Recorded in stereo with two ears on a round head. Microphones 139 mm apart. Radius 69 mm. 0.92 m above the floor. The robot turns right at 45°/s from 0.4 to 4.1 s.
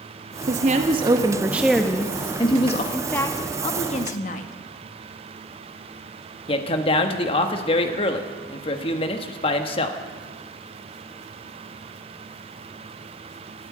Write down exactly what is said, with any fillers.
His hand was open for charity, and he was... In fact, I'll begin tonight. He had come down to the office very early, and for a few minutes was by himself.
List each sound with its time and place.
0.5 s a woman speaking: 60° right, 0.9 m; by 2.8 s 50° left, 0.9 m
2.9 s a woman speaking: 5° left, 1.3 m; by 4.5 s 55° left, 1.3 m
6.5 s a man speaking: 35° left (ahead or behind), 1.3 m